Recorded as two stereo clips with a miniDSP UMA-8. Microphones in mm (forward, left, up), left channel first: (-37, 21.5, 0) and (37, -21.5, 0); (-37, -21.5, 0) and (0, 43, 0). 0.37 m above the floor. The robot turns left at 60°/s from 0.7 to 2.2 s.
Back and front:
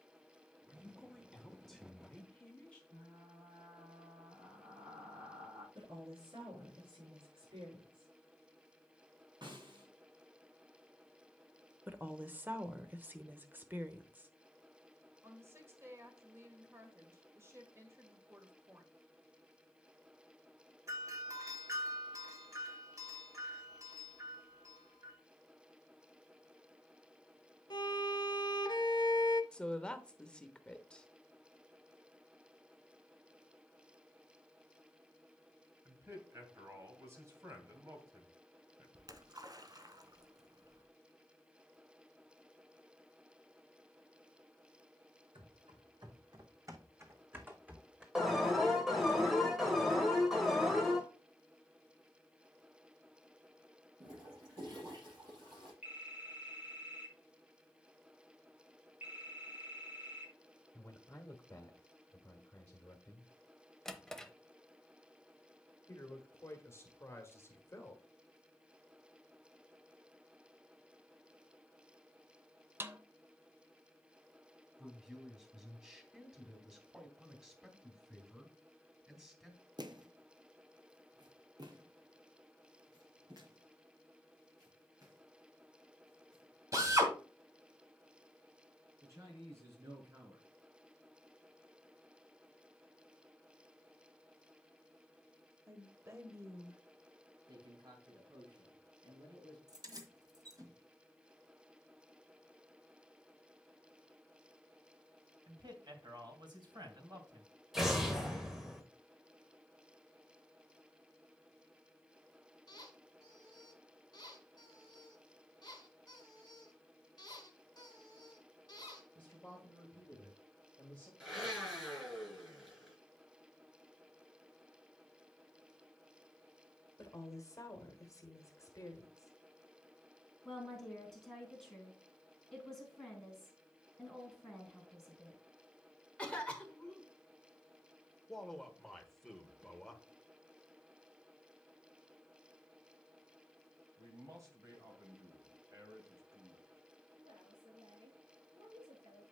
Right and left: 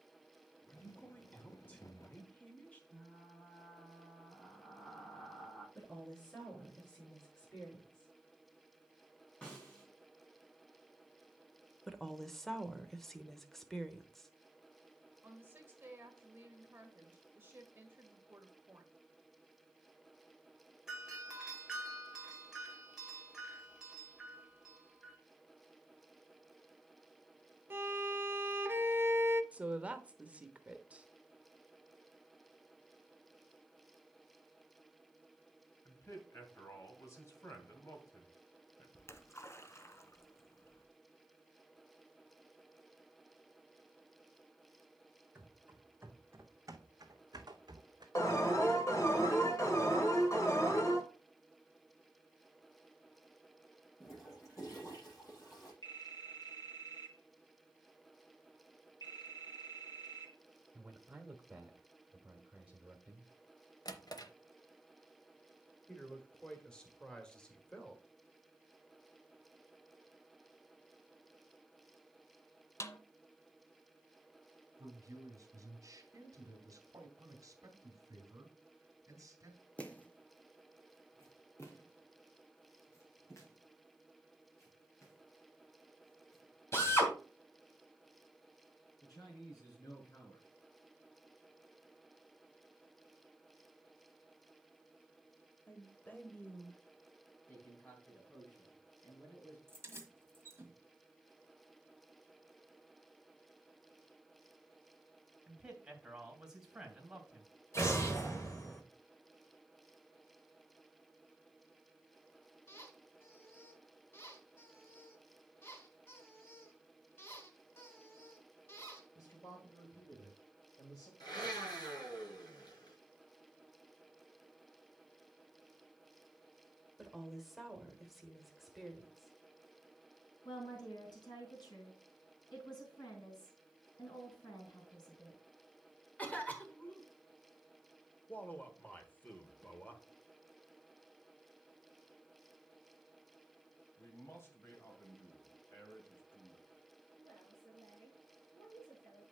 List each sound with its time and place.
0.7 s a woman speaking: 65° right, 1.2 m; by 2.8 s 155° right, 1.2 m
2.9 s frying: 60° right, 6 m
5.8 s a woman speaking: 60° right, 5.5 m
9.4 s a snare drum: 45° right, 3 m
11.9 s a woman speaking: 40° right, 0.8 m
15.2 s a woman speaking: 10° left, 1.6 m
20.9 s a doorbell: 20° right, 2.5 m
27.7 s a violin: 120° left, 0.8 m
29.5 s a woman speaking: 90° left, 0.8 m
35.9 s a man speaking: 80° right, 2.5 m
39.0 s a splash: 70° right, 0.7 m
45.4 s running footsteps: 10° right, 1.5 m; by 48.0 s 50° left, 1.5 m
48.1 s an alarm: 115° right, 1.8 m
54.0 s a toilet flushing: 75° right, 6 m
55.8 s a phone ringing: 100° right, 3 m
60.7 s a man speaking: 125° left, 1.5 m
63.9 s a drawer: 125° right, 0.8 m
65.9 s a man speaking: 175° left, 1.6 m
72.8 s a snare drum: 85° right, 0.6 m
74.8 s a man speaking: 50° left, 2 m
79.8 s footsteps: 50° right, 0.7 m; by 86.9 s 75° right, 6 m
86.7 s a drill: 75° right, 2 m
89.0 s a man speaking: 85° right, 4 m
95.7 s a woman speaking: 70° right, 1.1 m
97.5 s a man speaking: 60° right, 3.5 m
99.7 s keys jangling: 5° left, 1.5 m
105.5 s a man speaking: 20° right, 3 m
107.7 s an explosion: 110° right, 1.6 m
112.7 s a squeak: 170° right, 3 m
119.2 s a man speaking: 140° right, 2 m
121.2 s a blender: 110° right, 4 m
127.0 s a woman speaking: 150° left, 1.3 m
130.4 s a woman speaking: 125° right, 4 m
136.2 s a cough: 150° right, 1.3 m
138.3 s a man speaking: 130° right, 1.0 m
144.0 s a man speaking: 75° right, 2.5 m
147.2 s a woman speaking: 65° right, 5.5 m